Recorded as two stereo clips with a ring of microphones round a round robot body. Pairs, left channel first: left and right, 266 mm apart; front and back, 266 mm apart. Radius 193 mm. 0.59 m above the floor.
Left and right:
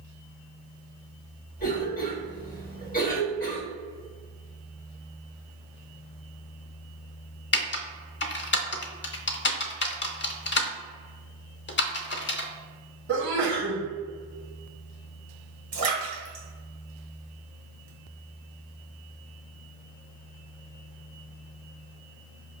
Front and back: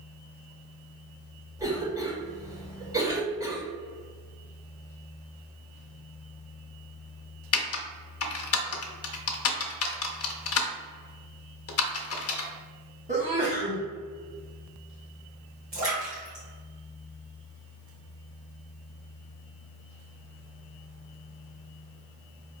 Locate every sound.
1.6 s a cough: 110° left, 1.1 m
7.5 s typing on a keyboard: 40° left, 0.6 m
13.1 s a sneeze: 125° right, 0.9 m
15.7 s a splash: 125° right, 1.0 m